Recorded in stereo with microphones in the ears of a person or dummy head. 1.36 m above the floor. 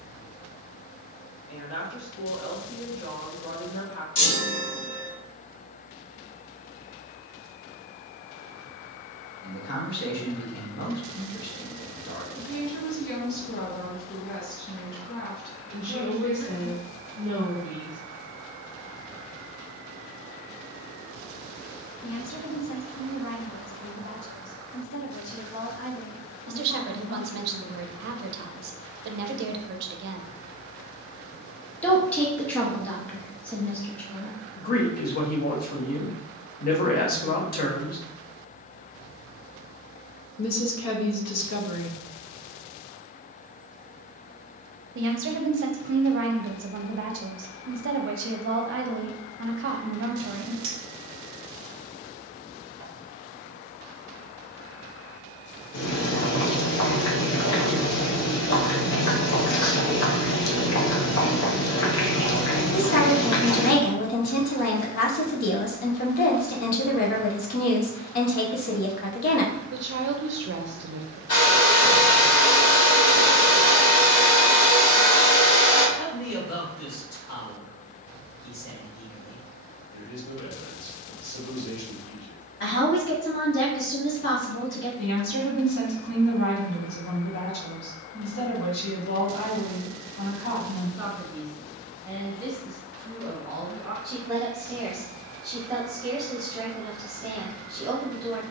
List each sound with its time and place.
1.5 s a woman speaking: 70° left (ahead or behind), 0.9 m
4.2 s a chime: 70° left (ahead or behind), 1.5 m
9.4 s a man speaking: 50° left (ahead or behind), 1.2 m
12.3 s a woman speaking: 50° left (ahead or behind), 0.9 m
15.7 s a woman speaking: 35° left (ahead or behind), 1.0 m
22.0 s a woman speaking: 70° left (ahead or behind), 1.0 m
26.5 s a woman speaking: 60° right (ahead or behind), 0.6 m
31.8 s a woman speaking: 5° left (ahead or behind), 0.8 m
34.6 s a man speaking: 50° left (ahead or behind), 0.7 m
40.4 s a woman speaking: 75° left (ahead or behind), 0.8 m
45.0 s a woman speaking: 55° right (ahead or behind), 0.6 m
50.6 s a clink: 30° right (ahead or behind), 0.9 m
55.7 s boiling: 65° left (ahead or behind), 0.8 m
62.7 s a woman speaking: 50° left (ahead or behind), 0.5 m
69.7 s a woman speaking: 60° right (ahead or behind), 0.5 m
71.3 s a hair dryer: 55° left (ahead or behind), 1.6 m
76.0 s a man speaking: 85° left, 2.0 m
79.9 s a man speaking: 40° left (ahead or behind), 1.9 m
82.6 s a woman speaking: 65° left (ahead or behind), 1.6 m
85.0 s a woman speaking: 55° left (ahead or behind), 1.5 m
91.0 s a man speaking: 10° right (ahead or behind), 1.2 m
94.0 s a woman speaking: 15° right (ahead or behind), 0.9 m